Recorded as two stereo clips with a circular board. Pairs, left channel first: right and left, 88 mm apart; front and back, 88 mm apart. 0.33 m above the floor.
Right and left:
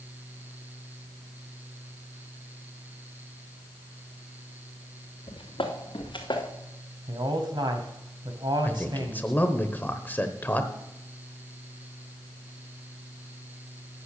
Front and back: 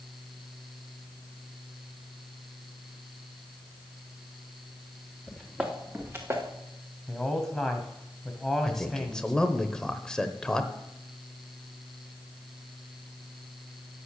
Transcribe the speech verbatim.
The old life with all its things. I think it's a lovely clock, said Tot.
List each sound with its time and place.
5.3 s footsteps: 90° right, 2.5 m; by 6.5 s 130° right, 2 m
7.1 s a man speaking: 85° left, 1.8 m
8.7 s a man speaking: 70° right, 0.8 m